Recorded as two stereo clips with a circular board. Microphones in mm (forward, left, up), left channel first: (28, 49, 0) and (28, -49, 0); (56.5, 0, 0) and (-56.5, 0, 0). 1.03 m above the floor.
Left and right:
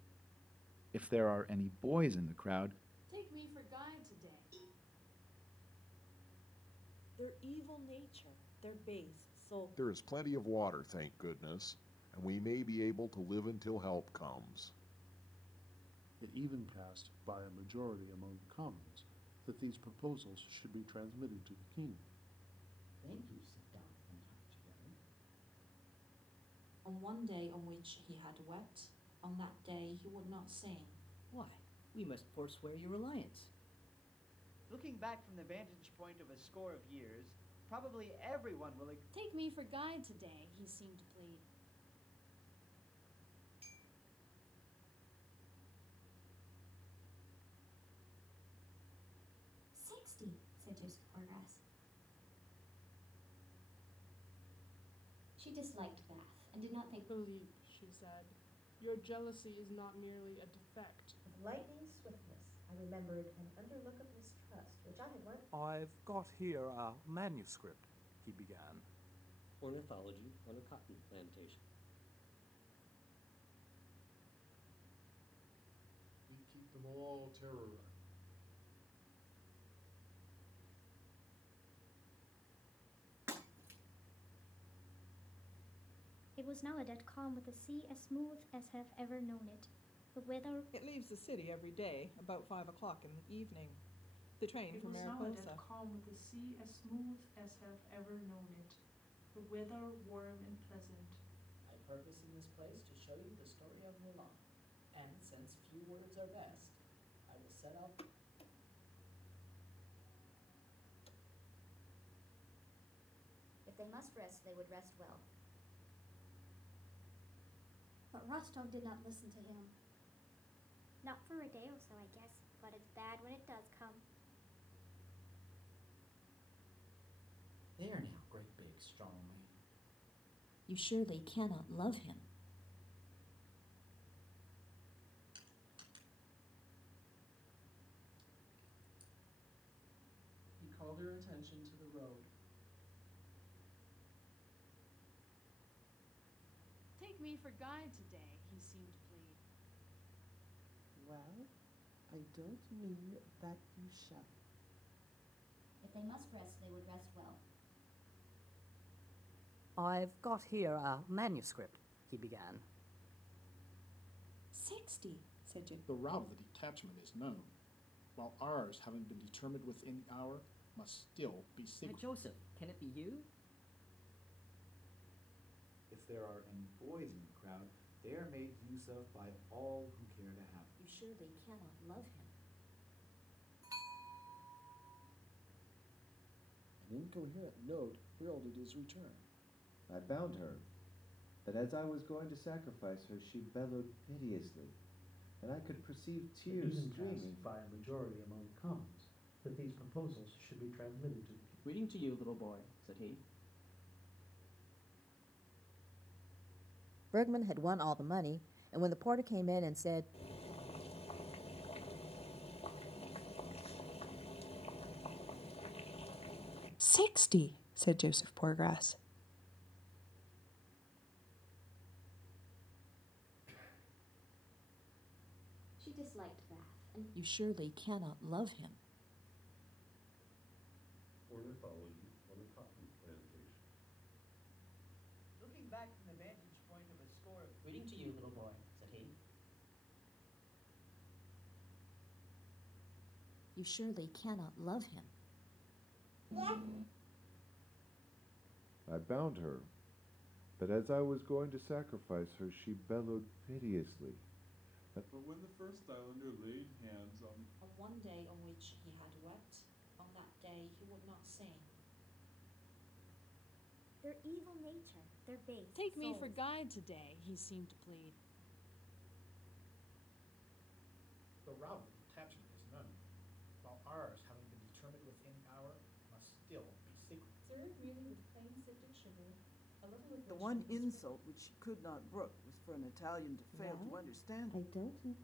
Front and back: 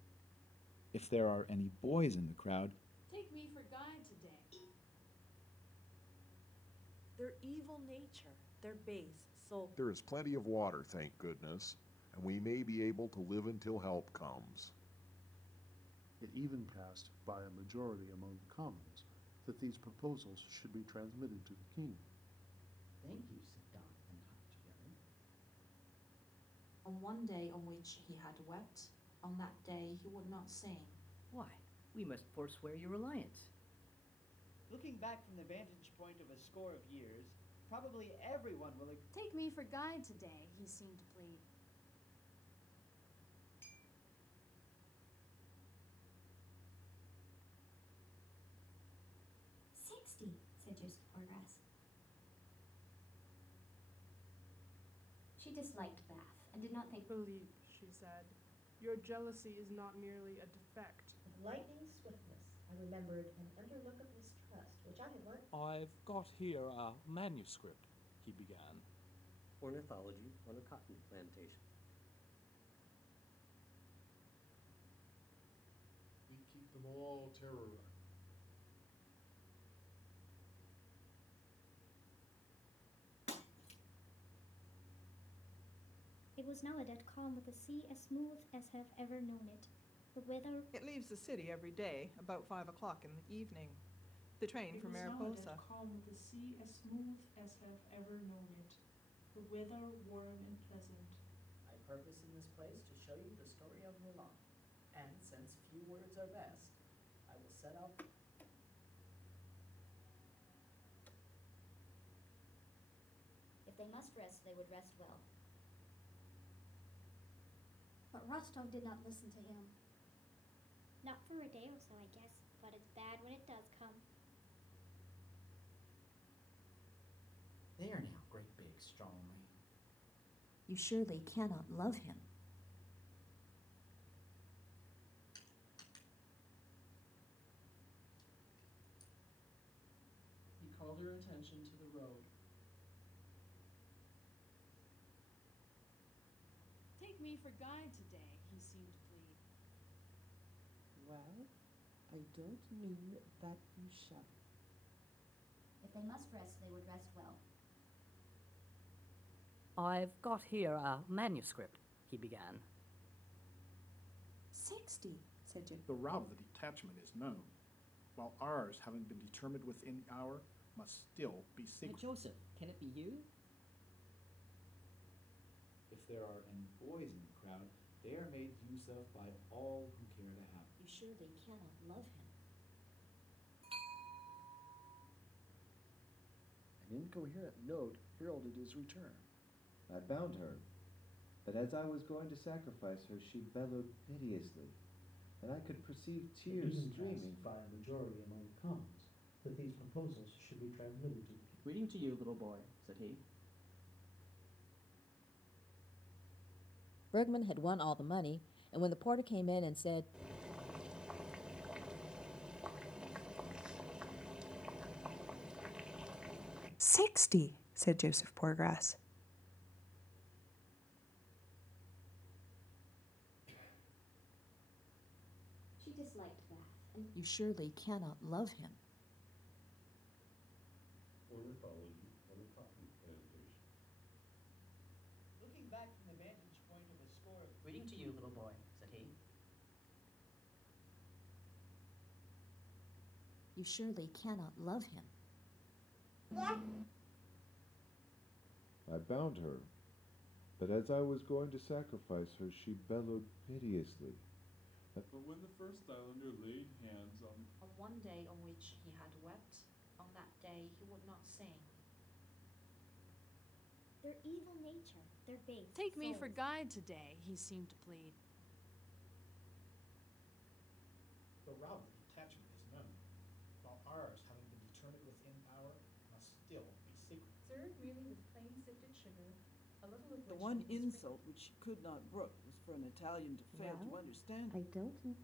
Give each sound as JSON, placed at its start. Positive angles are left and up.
{"t": 0.9, "sound": "a man speaking", "azimuth_deg": -15, "distance_m": 0.7}
{"t": 3.1, "sound": "a woman speaking", "azimuth_deg": -45, "distance_m": 4.0}
{"t": 4.5, "sound": "a cowbell", "azimuth_deg": -25, "distance_m": 7.0}
{"t": 7.2, "sound": "a woman speaking", "azimuth_deg": 90, "distance_m": 1.7}
{"t": 9.8, "sound": "a man speaking", "azimuth_deg": 50, "distance_m": 0.6}
{"t": 16.2, "sound": "a man speaking", "azimuth_deg": -125, "distance_m": 1.1}
{"t": 23.0, "sound": "a man speaking", "azimuth_deg": -105, "distance_m": 5.0}
{"t": 26.9, "sound": "a woman speaking", "azimuth_deg": -60, "distance_m": 4.0}
{"t": 31.3, "sound": "a man speaking", "azimuth_deg": 75, "distance_m": 1.5}
{"t": 34.7, "sound": "a man speaking", "azimuth_deg": -10, "distance_m": 1.9}
{"t": 39.1, "sound": "a woman speaking", "azimuth_deg": -65, "distance_m": 1.6}
{"t": 43.6, "sound": "a clink", "azimuth_deg": -70, "distance_m": 6.0}
{"t": 49.7, "sound": "a woman speaking", "azimuth_deg": -35, "distance_m": 8.0}
{"t": 55.4, "sound": "a woman speaking", "azimuth_deg": -75, "distance_m": 6.0}
{"t": 57.1, "sound": "a woman speaking", "azimuth_deg": 115, "distance_m": 1.5}
{"t": 61.2, "sound": "a woman speaking", "azimuth_deg": -155, "distance_m": 4.5}
{"t": 65.5, "sound": "a man speaking", "azimuth_deg": -30, "distance_m": 0.6}
{"t": 69.6, "sound": "a man speaking", "azimuth_deg": 65, "distance_m": 1.4}
{"t": 76.3, "sound": "a man speaking", "azimuth_deg": -45, "distance_m": 5.0}
{"t": 83.3, "sound": "breaking glass", "azimuth_deg": -25, "distance_m": 10.0}
{"t": 86.4, "sound": "a woman speaking", "azimuth_deg": 10, "distance_m": 1.8}
{"t": 90.7, "sound": "a woman speaking", "azimuth_deg": 85, "distance_m": 1.2}
{"t": 94.7, "sound": "a woman speaking", "azimuth_deg": 10, "distance_m": 8.5}
{"t": 101.7, "sound": "a man speaking", "azimuth_deg": -110, "distance_m": 7.0}
{"t": 108.0, "sound": "a pop", "azimuth_deg": 75, "distance_m": 1.6}
{"t": 113.7, "sound": "a woman speaking", "azimuth_deg": -30, "distance_m": 3.5}
{"t": 118.1, "sound": "a woman speaking", "azimuth_deg": -50, "distance_m": 3.0}
{"t": 121.0, "sound": "a woman speaking", "azimuth_deg": -155, "distance_m": 2.5}
{"t": 127.8, "sound": "a man speaking", "azimuth_deg": -55, "distance_m": 4.5}
{"t": 130.7, "sound": "a woman speaking", "azimuth_deg": 65, "distance_m": 1.5}
{"t": 135.3, "sound": "crushing", "azimuth_deg": -55, "distance_m": 7.0}
{"t": 140.6, "sound": "a woman speaking", "azimuth_deg": -35, "distance_m": 7.5}
{"t": 147.0, "sound": "a woman speaking", "azimuth_deg": -10, "distance_m": 2.5}
{"t": 151.0, "sound": "a woman speaking", "azimuth_deg": -140, "distance_m": 1.3}
{"t": 155.8, "sound": "a woman speaking", "azimuth_deg": -115, "distance_m": 6.0}
{"t": 159.8, "sound": "a man speaking", "azimuth_deg": -120, "distance_m": 0.5}
{"t": 164.5, "sound": "a woman speaking", "azimuth_deg": -125, "distance_m": 1.8}
{"t": 165.9, "sound": "a man speaking", "azimuth_deg": 70, "distance_m": 1.4}
{"t": 171.8, "sound": "a man speaking", "azimuth_deg": 160, "distance_m": 1.1}
{"t": 175.9, "sound": "a man speaking", "azimuth_deg": -30, "distance_m": 4.0}
{"t": 180.8, "sound": "a woman speaking", "azimuth_deg": -160, "distance_m": 3.5}
{"t": 183.6, "sound": "a bell", "azimuth_deg": -145, "distance_m": 3.0}
{"t": 186.8, "sound": "a man speaking", "azimuth_deg": -100, "distance_m": 1.7}
{"t": 189.9, "sound": "a man speaking", "azimuth_deg": 45, "distance_m": 1.7}
{"t": 196.5, "sound": "a man speaking", "azimuth_deg": 10, "distance_m": 3.5}
{"t": 201.7, "sound": "a man speaking", "azimuth_deg": 135, "distance_m": 1.4}
{"t": 207.1, "sound": "a woman speaking", "azimuth_deg": -35, "distance_m": 0.6}
{"t": 210.1, "sound": "boiling", "azimuth_deg": 95, "distance_m": 1.7}
{"t": 216.8, "sound": "a woman speaking", "azimuth_deg": 60, "distance_m": 0.5}
{"t": 223.5, "sound": "whispering", "azimuth_deg": -25, "distance_m": 9.0}
{"t": 225.8, "sound": "a woman speaking", "azimuth_deg": -5, "distance_m": 3.5}
{"t": 227.2, "sound": "a woman speaking", "azimuth_deg": -55, "distance_m": 1.0}
{"t": 231.3, "sound": "a man speaking", "azimuth_deg": 15, "distance_m": 4.5}
{"t": 235.4, "sound": "a man speaking", "azimuth_deg": 20, "distance_m": 4.0}
{"t": 237.6, "sound": "a man speaking", "azimuth_deg": -95, "distance_m": 6.5}
{"t": 243.6, "sound": "a woman speaking", "azimuth_deg": 50, "distance_m": 1.0}
{"t": 246.3, "sound": "a child speaking", "azimuth_deg": -100, "distance_m": 0.8}
{"t": 248.9, "sound": "a man speaking", "azimuth_deg": -20, "distance_m": 0.8}
{"t": 255.1, "sound": "a man speaking", "azimuth_deg": -40, "distance_m": 2.5}
{"t": 257.6, "sound": "a woman speaking", "azimuth_deg": -100, "distance_m": 4.0}
{"t": 264.0, "sound": "a woman speaking", "azimuth_deg": -25, "distance_m": 2.0}
{"t": 265.8, "sound": "a woman speaking", "azimuth_deg": 95, "distance_m": 0.6}
{"t": 271.5, "sound": "a man speaking", "azimuth_deg": -20, "distance_m": 5.5}
{"t": 277.4, "sound": "a woman speaking", "azimuth_deg": -100, "distance_m": 6.0}
{"t": 280.3, "sound": "a woman speaking", "azimuth_deg": 30, "distance_m": 1.2}
{"t": 283.5, "sound": "a woman speaking", "azimuth_deg": 100, "distance_m": 1.2}